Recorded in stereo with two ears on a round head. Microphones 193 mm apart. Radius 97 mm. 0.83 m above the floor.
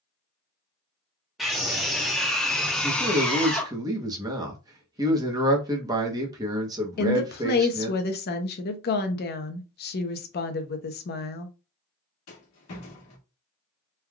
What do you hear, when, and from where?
1.4 s a scream: centre (ahead or behind), 0.9 m; by 3.7 s 5° left (ahead or behind), 1.3 m
2.8 s a man speaking: 15° right (ahead or behind), 0.8 m
7.0 s a woman speaking: 50° left (ahead or behind), 0.6 m
12.3 s a rattle: 75° left (ahead or behind), 1.2 m